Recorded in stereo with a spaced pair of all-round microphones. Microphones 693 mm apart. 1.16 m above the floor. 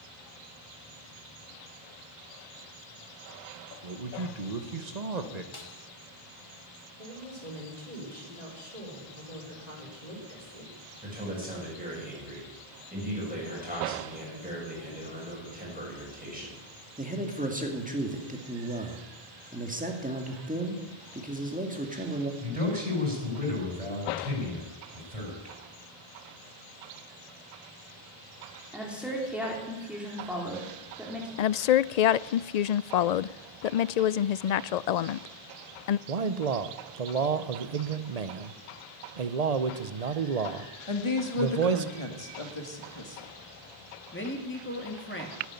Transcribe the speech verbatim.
What would you do if you saw a bear? These women too, she felt sure, although her cottage looked desolate. Her tone had sounded very angry. Indeed, of late, her toxicity had invariably ended around a temporary irritation. They headed for a certain tree that dipped in the well, and they sat down to Phil because his legs were trembling up. Eudoxia was the widow of Valentinian the Third. An absurd, chaotic confusion followed. But Mitya, An absurd, chaotic confusion followed, but Mitya was in his natural element. And why law? The law of the ignorant man, a law which is not a law. And these were the, the voice contents of their sickness. Many people in France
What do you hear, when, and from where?
3.8 s a man speaking: 70° right (ahead or behind), 1.4 m
5.5 s a snare drum: 45° left (ahead or behind), 2 m
7.0 s a woman speaking: 70° right (ahead or behind), 4 m
11.0 s a man speaking: 10° right (ahead or behind), 7 m
17.0 s a man speaking: 10° right (ahead or behind), 2 m
22.4 s a man speaking: 55° right (ahead or behind), 4.5 m
28.7 s a woman speaking: centre (ahead or behind), 3.5 m
31.4 s a woman speaking: 70° left (ahead or behind), 0.5 m
36.1 s a man speaking: 65° right (ahead or behind), 0.9 m
40.9 s a woman speaking: 45° left (ahead or behind), 1.8 m
44.1 s a man speaking: 15° left (ahead or behind), 2.5 m